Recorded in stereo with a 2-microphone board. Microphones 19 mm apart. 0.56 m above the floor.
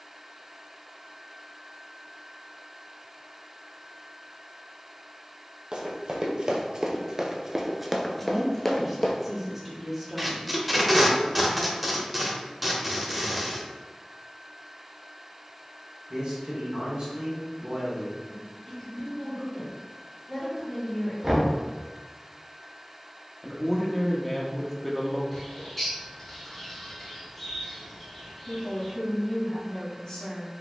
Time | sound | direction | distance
5.7 | running footsteps | 45° right (ahead or behind) | 1.2 m
8.2 | a woman speaking | centre (ahead or behind) | 0.8 m
10.2 | tape being pulled | 5° right (ahead or behind) | 0.6 m
16.1 | a man speaking | 60° right (ahead or behind) | 1.3 m
18.3 | a woman speaking | 5° left (ahead or behind) | 1.6 m
21.2 | knocking | 25° right (ahead or behind) | 1.1 m
23.4 | a man speaking | 5° left (ahead or behind) | 0.6 m
25.3 | a bird | 10° left (ahead or behind) | 0.9 m
28.5 | a woman speaking | 40° left (ahead or behind) | 1.4 m